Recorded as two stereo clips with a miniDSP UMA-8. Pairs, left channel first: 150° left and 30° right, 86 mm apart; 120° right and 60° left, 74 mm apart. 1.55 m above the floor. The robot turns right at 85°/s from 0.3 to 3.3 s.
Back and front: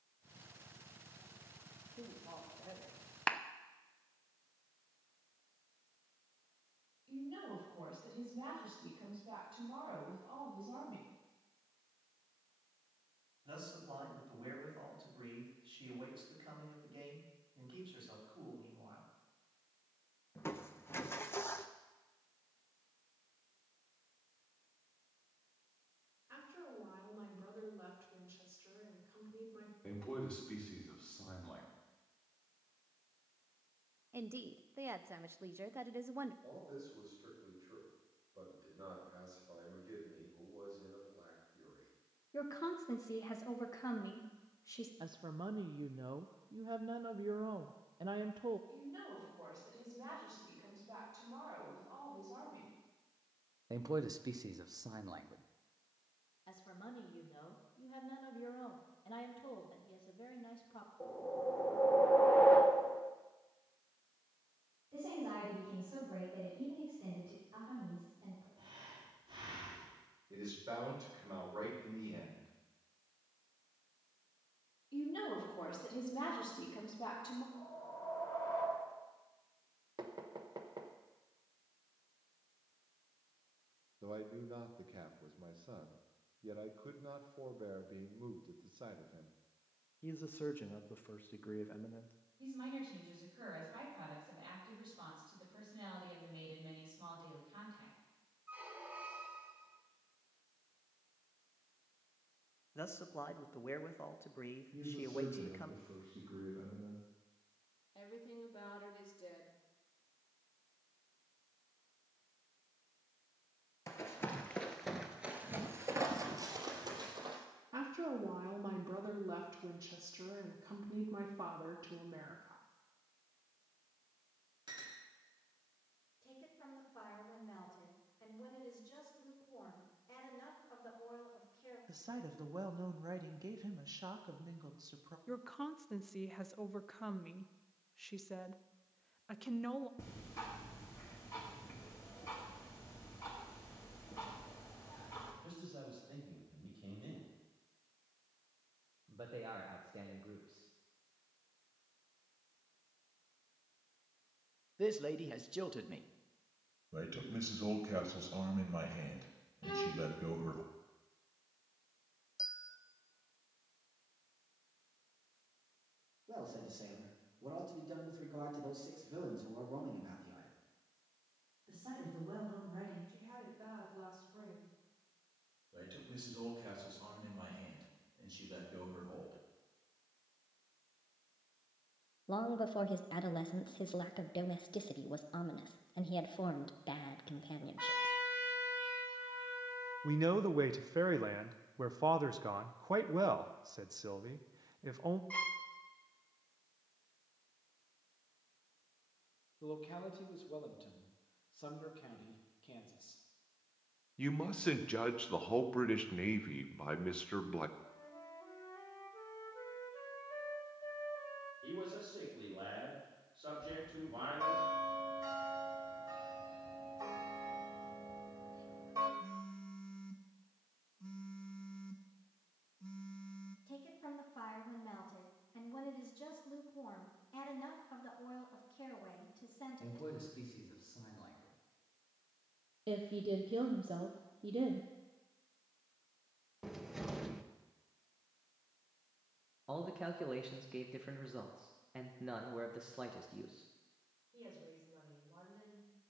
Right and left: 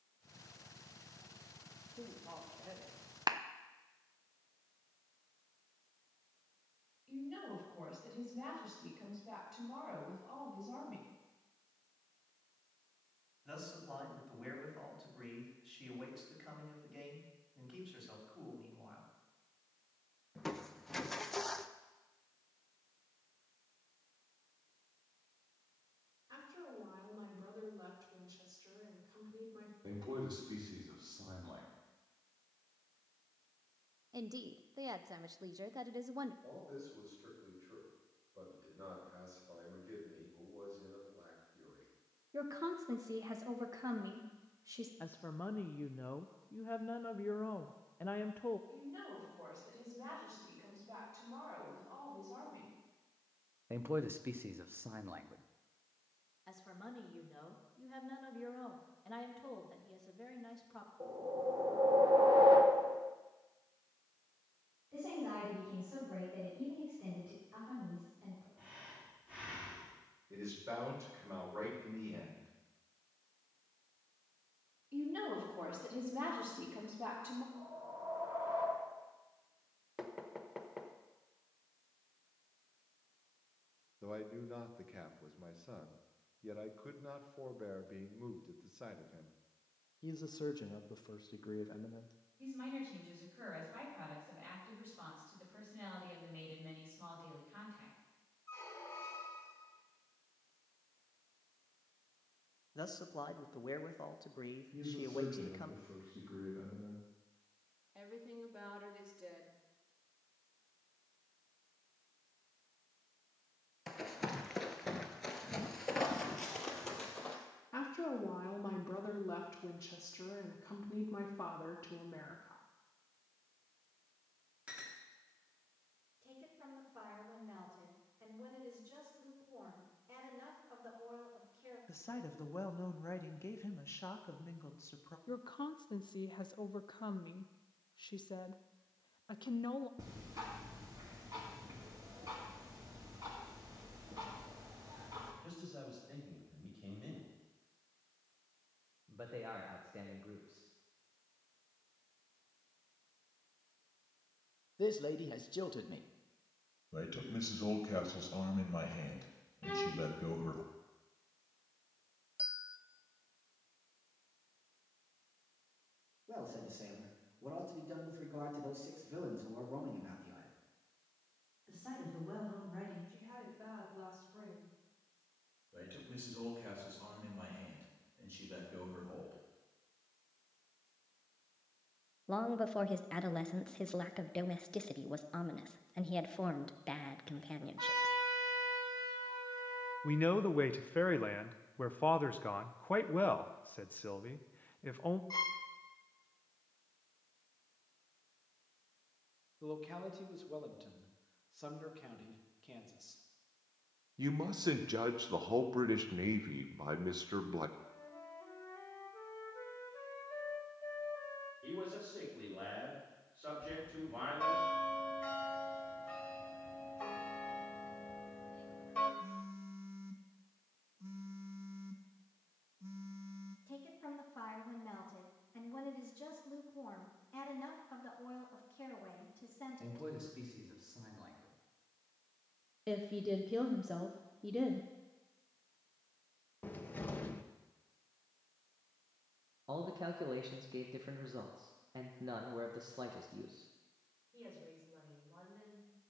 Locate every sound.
2.0 s a woman speaking: 55° right, 2.5 m; by 3.0 s 35° left, 2.5 m
3.3 s a clap: 75° left, 0.6 m
7.1 s a woman speaking: 20° right, 8 m
13.4 s a man speaking: 25° right, 5 m
20.4 s crushing: 155° left, 0.6 m
26.3 s a woman speaking: 30° left, 5.5 m
29.8 s a man speaking: 70° left, 3.5 m
34.1 s a woman speaking: 30° left, 0.6 m
36.4 s a man speaking: 15° left, 6.5 m
42.3 s a woman speaking: 100° left, 1.5 m
45.0 s a woman speaking: 60° right, 0.5 m
48.7 s a woman speaking: 20° left, 6 m
53.7 s a man speaking: 5° left, 0.7 m
56.5 s a woman speaking: 155° left, 2 m
61.0 s a whoosh: 80° left, 1.7 m
64.9 s a woman speaking: 10° right, 7 m
68.6 s breathing: 10° right, 4 m
70.3 s a man speaking: 10° left, 6 m
74.9 s a woman speaking: 115° left, 4.5 m
77.5 s a whoosh: 105° left, 4.5 m
80.0 s knocking: 25° right, 1.0 m
84.0 s a man speaking: 20° right, 1.1 m
90.0 s a man speaking: 145° right, 0.9 m
92.4 s a woman speaking: straight ahead, 7 m
98.5 s a squeak: 90° right, 1.4 m
102.8 s a man speaking: 150° right, 0.8 m
104.7 s a man speaking: 5° right, 2.5 m
108.0 s a woman speaking: 135° left, 2 m
113.9 s running footsteps: 150° left, 1.8 m; by 117.4 s 40° right, 3 m
117.7 s a woman speaking: 60° right, 1.2 m
124.7 s a clink: 10° right, 1.8 m
126.2 s a woman speaking: 100° left, 4 m
131.9 s a woman speaking: 70° right, 1.1 m
135.3 s a woman speaking: 125° right, 0.6 m
140.0 s ticking: 95° left, 3.5 m
145.4 s a man speaking: 15° right, 7 m
149.1 s a man speaking: straight ahead, 1.2 m
154.8 s a man speaking: 115° right, 0.7 m
156.9 s a man speaking: 75° right, 1.4 m
159.6 s a violin: 175° left, 1.0 m
162.4 s a bell: 125° left, 0.5 m
166.3 s a man speaking: 5° left, 3.5 m
171.7 s a woman speaking: 15° right, 5 m
173.1 s a woman speaking: 10° left, 7 m
175.7 s a man speaking: straight ahead, 6 m
182.3 s a woman speaking: 160° left, 0.8 m
187.8 s a trumpet: 40° left, 3.5 m
190.0 s a man speaking: 60° right, 0.6 m
195.3 s a violin: 140° right, 0.8 m
199.6 s a man speaking: 150° left, 1.9 m
204.2 s a man speaking: 70° left, 0.8 m
207.8 s a flute: 175° right, 3 m
211.6 s a man speaking: 5° right, 6 m
213.6 s a bell: 50° right, 1.9 m
219.2 s a phone buzzing: 80° left, 0.9 m
223.7 s a woman speaking: 175° left, 2 m
229.8 s a man speaking: 140° left, 4 m
232.9 s a woman speaking: 25° right, 0.8 m
236.6 s a cupboard door: 115° right, 0.7 m
239.7 s a man speaking: 50° left, 1.0 m
244.3 s a woman speaking: straight ahead, 7.5 m